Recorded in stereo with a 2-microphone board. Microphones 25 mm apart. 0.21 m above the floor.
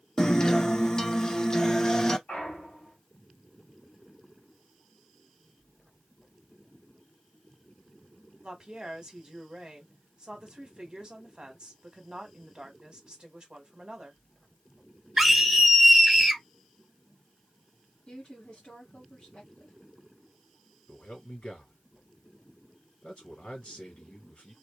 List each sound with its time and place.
0.2 s a guitar: 30° left (ahead or behind), 0.6 m
2.3 s a clunk: 60° left (ahead or behind), 2.5 m
8.4 s a woman speaking: 35° right (ahead or behind), 1.2 m
15.2 s a scream: 10° right (ahead or behind), 1.1 m
18.1 s a woman speaking: 40° left (ahead or behind), 2 m
20.9 s a man speaking: 55° left (ahead or behind), 2.5 m